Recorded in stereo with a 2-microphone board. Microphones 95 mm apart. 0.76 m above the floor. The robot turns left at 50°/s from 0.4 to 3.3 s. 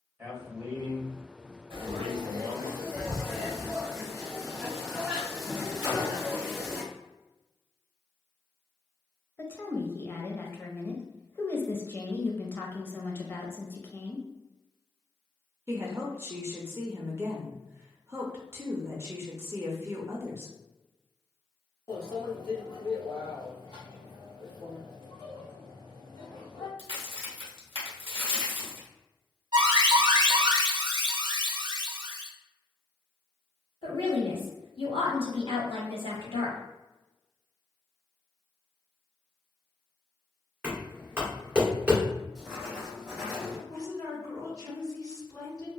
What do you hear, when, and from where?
0.2 s a man speaking: 30° right, 1.4 m; by 2.7 s 145° right, 1.4 m
1.7 s frying: 100° right, 1.5 m; by 6.8 s straight behind, 1.5 m
5.8 s a gunshot: 25° left (ahead or behind), 1.9 m
9.4 s a woman speaking: 25° left (ahead or behind), 0.7 m
15.7 s a woman speaking: 30° right (ahead or behind), 0.6 m
21.9 s a microwave: 50° left (ahead or behind), 1.2 m
26.8 s a crack: 70° left (ahead or behind), 1.2 m
29.5 s an alarm: 50° right (ahead or behind), 0.7 m
33.8 s a woman speaking: 65° left (ahead or behind), 1.3 m
40.6 s knocking: 10° right (ahead or behind), 1.7 m
42.4 s writing: centre (ahead or behind), 1.7 m
43.7 s a woman speaking: 40° left (ahead or behind), 1.8 m